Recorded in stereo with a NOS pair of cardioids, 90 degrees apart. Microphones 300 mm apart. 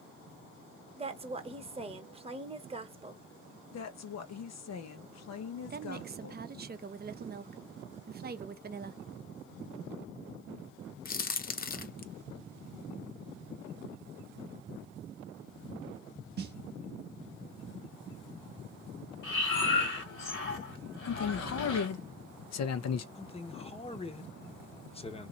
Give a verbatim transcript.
That's what he's saying, plain as gospel. That's what he's saying, plain as gospel. Then mix some powdered sugar with a little milk and flavour with vanilla. Something horrid. Said Anthony. Something horrid. Said Anthony.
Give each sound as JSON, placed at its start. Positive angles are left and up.
{"t": 1.0, "sound": "a woman speaking", "azimuth_deg": -20, "distance_m": 1.3}
{"t": 3.7, "sound": "a woman speaking", "azimuth_deg": 65, "distance_m": 1.1}
{"t": 5.7, "sound": "a woman speaking", "azimuth_deg": -30, "distance_m": 0.8}
{"t": 11.1, "sound": "a crack", "azimuth_deg": 30, "distance_m": 0.7}
{"t": 16.4, "sound": "a snare drum", "azimuth_deg": -35, "distance_m": 1.2}
{"t": 19.2, "sound": "breathing", "azimuth_deg": 40, "distance_m": 1.6}
{"t": 21.1, "sound": "a man speaking", "azimuth_deg": 60, "distance_m": 0.9}
{"t": 23.1, "sound": "a man speaking", "azimuth_deg": 20, "distance_m": 1.1}